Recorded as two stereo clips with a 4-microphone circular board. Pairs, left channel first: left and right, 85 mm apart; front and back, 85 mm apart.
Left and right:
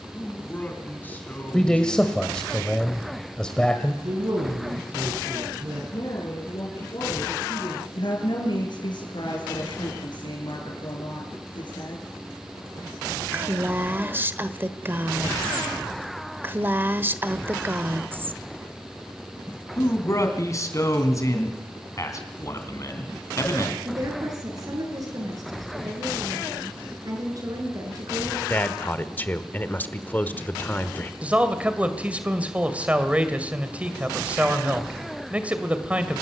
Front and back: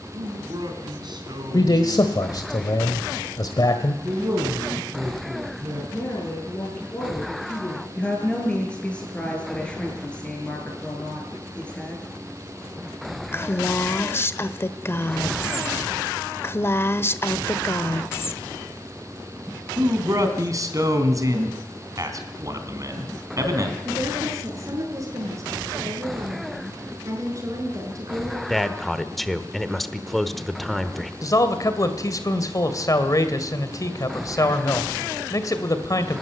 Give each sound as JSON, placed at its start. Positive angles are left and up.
{"t": 0.1, "sound": "a man speaking", "azimuth_deg": 155, "distance_m": 4.5}
{"t": 1.5, "sound": "a man speaking", "azimuth_deg": 15, "distance_m": 1.3}
{"t": 4.0, "sound": "a man speaking", "azimuth_deg": -120, "distance_m": 4.0}
{"t": 5.9, "sound": "a woman speaking", "azimuth_deg": 65, "distance_m": 4.0}
{"t": 8.0, "sound": "a woman speaking", "azimuth_deg": 75, "distance_m": 6.5}
{"t": 13.3, "sound": "a woman speaking", "azimuth_deg": -40, "distance_m": 1.0}
{"t": 19.8, "sound": "a man speaking", "azimuth_deg": 135, "distance_m": 3.0}
{"t": 23.9, "sound": "a woman speaking", "azimuth_deg": -130, "distance_m": 6.5}
{"t": 28.5, "sound": "a man speaking", "azimuth_deg": 85, "distance_m": 1.1}
{"t": 31.2, "sound": "a man speaking", "azimuth_deg": -20, "distance_m": 2.0}